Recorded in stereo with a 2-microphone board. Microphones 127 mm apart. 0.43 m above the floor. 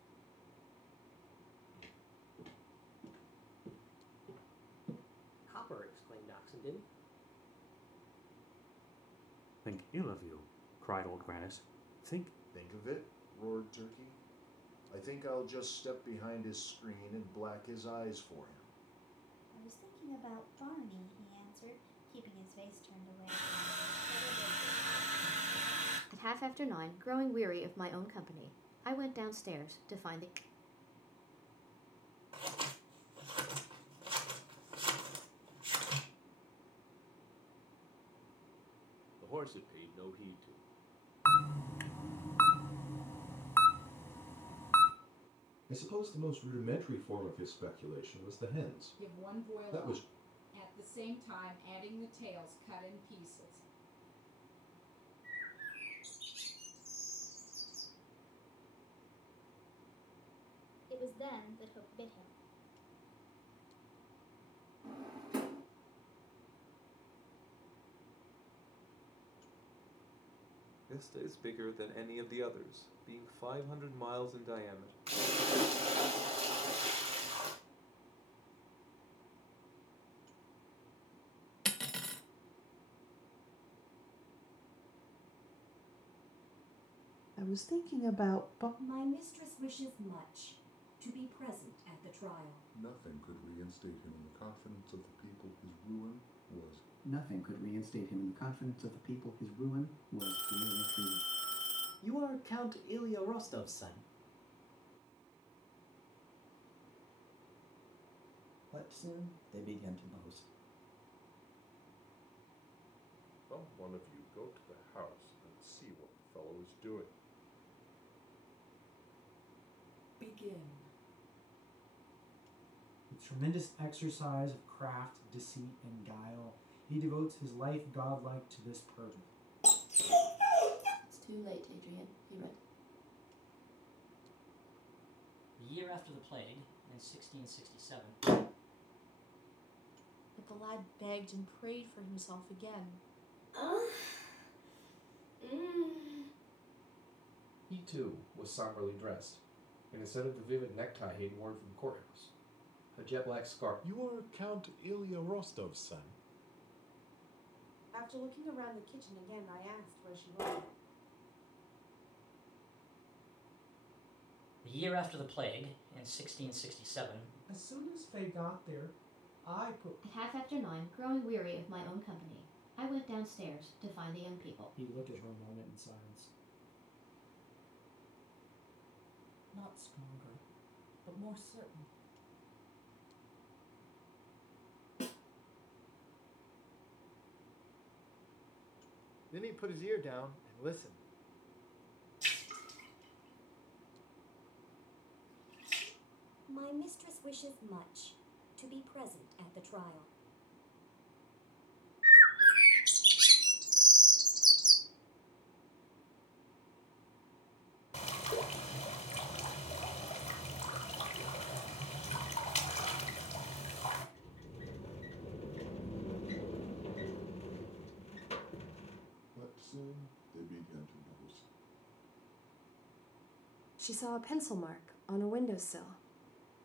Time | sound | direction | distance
1.7 | footsteps | 60° right (ahead or behind) | 5.5 m
5.5 | a man speaking | 20° left (ahead or behind) | 0.9 m
9.7 | a man speaking | 25° left (ahead or behind) | 0.8 m
12.5 | a man speaking | 30° left (ahead or behind) | 1.4 m
19.5 | a woman speaking | 45° left (ahead or behind) | 2 m
23.3 | crushing | 80° right | 1.8 m
26.1 | a woman speaking | 25° right (ahead or behind) | 0.7 m
30.4 | a finger snap | 20° right (ahead or behind) | 0.5 m
32.3 | scissors | 45° right (ahead or behind) | 1.1 m
39.2 | a man speaking | 35° right (ahead or behind) | 1.0 m
41.2 | a camera shutter | 20° left (ahead or behind) | 0.6 m
45.7 | a man speaking | 45° right (ahead or behind) | 4.5 m
49.0 | a woman speaking | 40° right (ahead or behind) | 3.5 m
55.2 | a bird | 55° right (ahead or behind) | 3.5 m
60.9 | a woman speaking | 40° left (ahead or behind) | 1.4 m
64.8 | a drawer | 40° right (ahead or behind) | 1.5 m
70.9 | a man speaking | 25° right (ahead or behind) | 1.0 m
75.1 | a splash | 60° right (ahead or behind) | 2 m
81.7 | cutlery clinking | 5° left (ahead or behind) | 0.8 m
87.4 | a woman speaking | 25° left (ahead or behind) | 0.8 m
88.8 | a woman speaking | 75° right (ahead or behind) | 4.5 m
92.7 | a man speaking | 45° left (ahead or behind) | 1.3 m
97.0 | a man speaking | 35° left (ahead or behind) | 4 m
100.2 | a phone ringing | 30° left (ahead or behind) | 3.5 m
102.0 | a man speaking | 30° left (ahead or behind) | 1.5 m
108.7 | a man speaking | 65° right (ahead or behind) | 2 m
113.5 | a man speaking | 20° left (ahead or behind) | 1.5 m
120.2 | a woman speaking | 75° right (ahead or behind) | 4 m
123.1 | a man speaking | 50° right (ahead or behind) | 4.5 m
129.6 | a dog barking | 70° left (ahead or behind) | 2 m
131.0 | a woman speaking | 30° right (ahead or behind) | 2 m
135.6 | a man speaking | 40° right (ahead or behind) | 3.5 m
138.2 | a door slam | 55° right (ahead or behind) | 2.5 m
140.4 | a woman speaking | 45° left (ahead or behind) | 1.3 m
143.5 | laughter | 75° right (ahead or behind) | 5.5 m
147.7 | a man speaking | 55° right (ahead or behind) | 2.5 m
153.8 | a man speaking | 50° right (ahead or behind) | 1.1 m
157.9 | a woman speaking | 40° right (ahead or behind) | 2 m
160.4 | knocking | 20° left (ahead or behind) | 0.9 m
164.6 | a man speaking | 10° right (ahead or behind) | 3 m
167.5 | a woman speaking | 50° right (ahead or behind) | 2.0 m
170.0 | a woman speaking | 55° right (ahead or behind) | 2.5 m
174.8 | a man speaking | 70° left (ahead or behind) | 3 m
179.5 | a woman speaking | 55° right (ahead or behind) | 2 m
185.0 | a snare drum | 70° left (ahead or behind) | 1.2 m
189.3 | a man speaking | 15° left (ahead or behind) | 1.0 m
192.2 | a splash | 80° right | 5 m
196.5 | a woman speaking | 55° right (ahead or behind) | 1.4 m
202.0 | a bird | 35° right (ahead or behind) | 0.7 m
207.9 | a bird | 70° left (ahead or behind) | 1.4 m
214.2 | a sliding door | 60° left (ahead or behind) | 0.6 m
219.3 | a man speaking | 75° right (ahead or behind) | 4.5 m
223.8 | a woman speaking | 20° left (ahead or behind) | 0.9 m